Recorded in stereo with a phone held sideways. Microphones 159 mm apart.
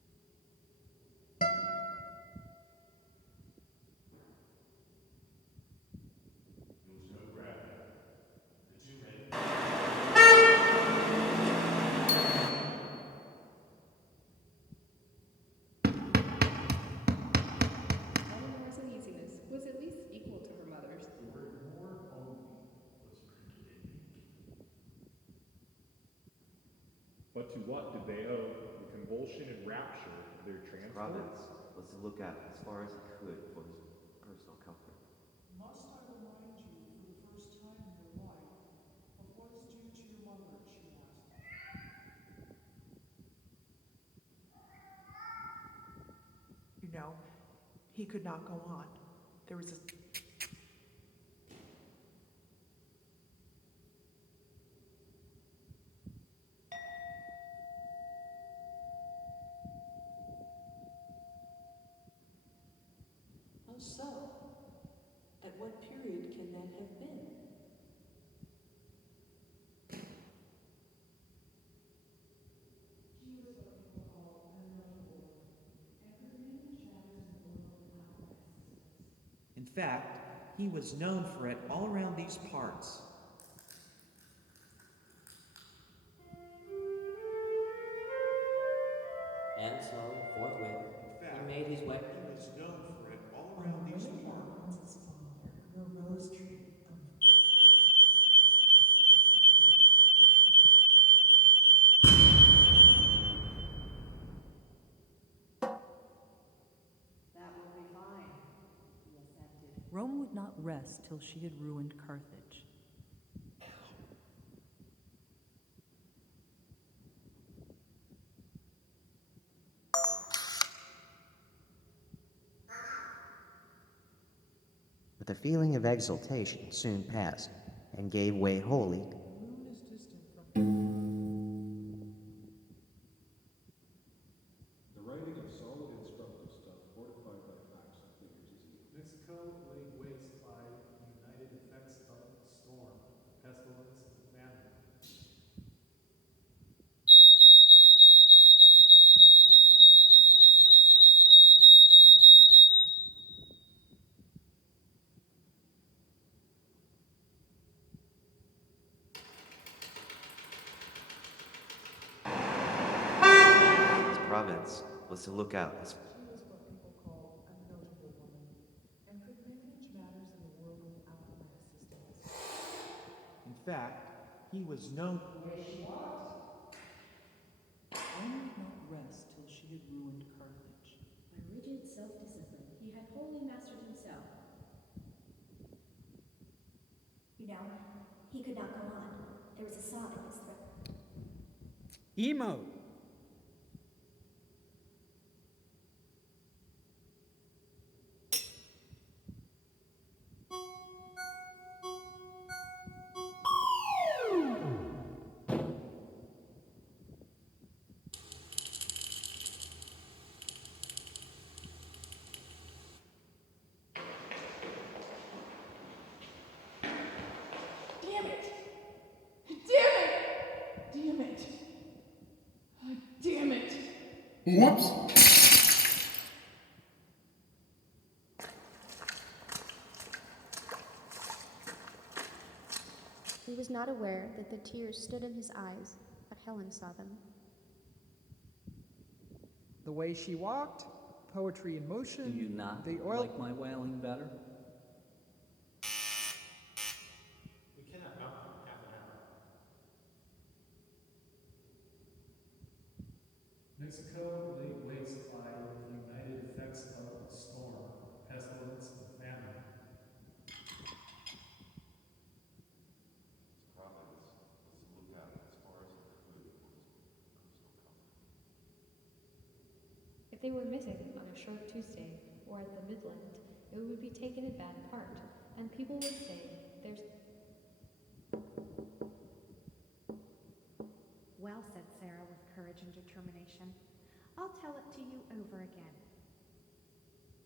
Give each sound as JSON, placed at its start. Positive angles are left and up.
{"t": 1.4, "sound": "a guitar", "side_deg": 55, "distance_m": 1.8}
{"t": 4.1, "sound": "a gunshot", "side_deg": 50, "distance_m": 10.0}
{"t": 6.8, "sound": "a man speaking", "side_deg": 25, "distance_m": 10.0}
{"t": 9.3, "sound": "a car horn", "side_deg": 0, "distance_m": 4.5}
{"t": 12.1, "sound": "a bicycle bell", "side_deg": 55, "distance_m": 2.5}
{"t": 15.8, "sound": "hammering", "side_deg": -80, "distance_m": 1.1}
{"t": 18.3, "sound": "a woman speaking", "side_deg": -60, "distance_m": 2.5}
{"t": 21.2, "sound": "a man speaking", "side_deg": 0, "distance_m": 7.5}
{"t": 27.4, "sound": "a man speaking", "side_deg": -75, "distance_m": 1.4}
{"t": 30.8, "sound": "a man speaking", "side_deg": 0, "distance_m": 1.9}
{"t": 35.5, "sound": "a woman speaking", "side_deg": -45, "distance_m": 6.5}
{"t": 41.3, "sound": "a cat meowing", "side_deg": 60, "distance_m": 7.0}
{"t": 46.8, "sound": "a woman speaking", "side_deg": 10, "distance_m": 1.3}
{"t": 49.9, "sound": "tearing paper", "side_deg": -70, "distance_m": 0.6}
{"t": 51.5, "sound": "an explosion", "side_deg": -55, "distance_m": 3.0}
{"t": 56.7, "sound": "a clink", "side_deg": -55, "distance_m": 3.0}
{"t": 63.7, "sound": "a woman speaking", "side_deg": 35, "distance_m": 3.5}
{"t": 69.9, "sound": "an explosion", "side_deg": -65, "distance_m": 1.0}
{"t": 73.1, "sound": "a woman speaking", "side_deg": 45, "distance_m": 9.5}
{"t": 79.6, "sound": "a man speaking", "side_deg": -65, "distance_m": 1.2}
{"t": 83.4, "sound": "crushing", "side_deg": -15, "distance_m": 7.0}
{"t": 86.2, "sound": "a flute", "side_deg": 45, "distance_m": 8.0}
{"t": 89.6, "sound": "a man speaking", "side_deg": 45, "distance_m": 3.0}
{"t": 91.0, "sound": "a man speaking", "side_deg": 75, "distance_m": 3.5}
{"t": 93.6, "sound": "a woman speaking", "side_deg": -45, "distance_m": 5.0}
{"t": 97.2, "sound": "a fire alarm", "side_deg": 60, "distance_m": 3.0}
{"t": 102.0, "sound": "an explosion", "side_deg": 15, "distance_m": 3.0}
{"t": 105.6, "sound": "a cupboard door", "side_deg": -5, "distance_m": 0.6}
{"t": 107.3, "sound": "a woman speaking", "side_deg": 15, "distance_m": 3.0}
{"t": 109.9, "sound": "a woman speaking", "side_deg": -10, "distance_m": 0.8}
{"t": 113.6, "sound": "whispering", "side_deg": -40, "distance_m": 1.3}
{"t": 119.9, "sound": "a camera shutter", "side_deg": 25, "distance_m": 0.5}
{"t": 122.7, "sound": "a bird", "side_deg": -75, "distance_m": 2.5}
{"t": 125.2, "sound": "a man speaking", "side_deg": 25, "distance_m": 0.6}
{"t": 129.2, "sound": "a woman speaking", "side_deg": 30, "distance_m": 1.8}
{"t": 130.6, "sound": "a piano", "side_deg": -55, "distance_m": 1.5}
{"t": 134.9, "sound": "a man speaking", "side_deg": 35, "distance_m": 2.5}
{"t": 138.9, "sound": "a man speaking", "side_deg": -5, "distance_m": 3.5}
{"t": 145.0, "sound": "a clunk", "side_deg": 25, "distance_m": 7.0}
{"t": 147.1, "sound": "a fire alarm", "side_deg": -10, "distance_m": 1.6}
{"t": 159.1, "sound": "typing on a keyboard", "side_deg": 65, "distance_m": 3.5}
{"t": 162.2, "sound": "a car horn", "side_deg": -5, "distance_m": 4.5}
{"t": 164.1, "sound": "a man speaking", "side_deg": 0, "distance_m": 1.2}
{"t": 166.1, "sound": "a woman speaking", "side_deg": -25, "distance_m": 4.0}
{"t": 171.9, "sound": "a hiss", "side_deg": 80, "distance_m": 5.5}
{"t": 173.4, "sound": "a man speaking", "side_deg": 25, "distance_m": 0.9}
{"t": 175.3, "sound": "a woman speaking", "side_deg": 45, "distance_m": 8.0}
{"t": 176.7, "sound": "crushing", "side_deg": 35, "distance_m": 8.0}
{"t": 178.1, "sound": "a woman speaking", "side_deg": 45, "distance_m": 1.4}
{"t": 181.3, "sound": "a woman speaking", "side_deg": -75, "distance_m": 2.5}
{"t": 187.4, "sound": "a woman speaking", "side_deg": -40, "distance_m": 3.5}
{"t": 190.6, "sound": "chewing", "side_deg": 85, "distance_m": 0.5}
{"t": 192.2, "sound": "a man speaking", "side_deg": 0, "distance_m": 0.5}
{"t": 198.3, "sound": "cutlery clinking", "side_deg": -45, "distance_m": 0.6}
{"t": 200.5, "sound": "a ringtone", "side_deg": -5, "distance_m": 1.7}
{"t": 203.4, "sound": "crushing", "side_deg": 5, "distance_m": 0.9}
{"t": 208.1, "sound": "a bell", "side_deg": -35, "distance_m": 1.2}
{"t": 213.9, "sound": "running footsteps", "side_deg": -55, "distance_m": 6.0}
{"t": 218.0, "sound": "a shout", "side_deg": -40, "distance_m": 1.5}
{"t": 224.5, "sound": "breaking glass", "side_deg": 75, "distance_m": 1.0}
{"t": 228.4, "sound": "a splash", "side_deg": -15, "distance_m": 1.1}
{"t": 233.5, "sound": "a woman speaking", "side_deg": -25, "distance_m": 0.8}
{"t": 239.9, "sound": "a woman speaking", "side_deg": -20, "distance_m": 0.6}
{"t": 242.2, "sound": "a man speaking", "side_deg": -10, "distance_m": 1.4}
{"t": 245.8, "sound": "a doorbell", "side_deg": 5, "distance_m": 1.4}
{"t": 247.8, "sound": "a man speaking", "side_deg": 65, "distance_m": 5.0}
{"t": 253.8, "sound": "a man speaking", "side_deg": 75, "distance_m": 7.0}
{"t": 260.5, "sound": "dishes clattering", "side_deg": -65, "distance_m": 1.8}
{"t": 263.6, "sound": "a man speaking", "side_deg": -35, "distance_m": 5.5}
{"t": 270.3, "sound": "a woman speaking", "side_deg": -45, "distance_m": 2.5}
{"t": 276.0, "sound": "cutlery clinking", "side_deg": -55, "distance_m": 3.5}
{"t": 278.3, "sound": "knocking", "side_deg": -60, "distance_m": 0.7}
{"t": 281.4, "sound": "a woman speaking", "side_deg": -5, "distance_m": 1.2}